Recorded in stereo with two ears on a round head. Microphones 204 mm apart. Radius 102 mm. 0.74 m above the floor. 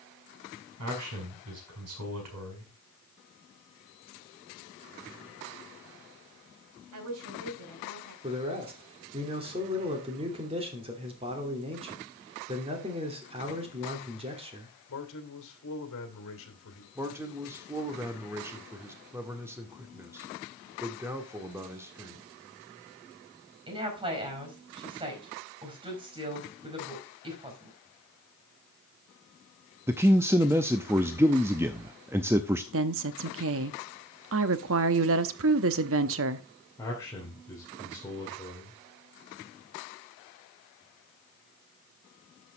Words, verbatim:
Action is consolatory. I wish I knew that. For the rest, we know so little of the new conditions of his bodily nature that nothing is ours beyond conjecture. Martin was full of admiration for his Martin was full of admiration for his cleverness and quickness, but doubtful about his strength. In our play hours, she sat or stood still with a book, if possible. The king sent a message for his gillies again, and said for... Then said Sir Kay, I require you let us prove this adventure. Action is consolatory.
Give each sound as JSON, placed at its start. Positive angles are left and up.
{"t": 0.8, "sound": "a man speaking", "side_deg": -80, "distance_m": 5.5}
{"t": 6.9, "sound": "a woman speaking", "side_deg": -80, "distance_m": 3.5}
{"t": 8.2, "sound": "a man speaking", "side_deg": -25, "distance_m": 2.5}
{"t": 14.9, "sound": "a man speaking", "side_deg": 65, "distance_m": 2.5}
{"t": 16.9, "sound": "a man speaking", "side_deg": -10, "distance_m": 1.9}
{"t": 23.7, "sound": "a woman speaking", "side_deg": -25, "distance_m": 4.5}
{"t": 29.9, "sound": "a man speaking", "side_deg": -10, "distance_m": 0.6}
{"t": 32.7, "sound": "a woman speaking", "side_deg": -60, "distance_m": 0.9}
{"t": 36.8, "sound": "a man speaking", "side_deg": 15, "distance_m": 3.0}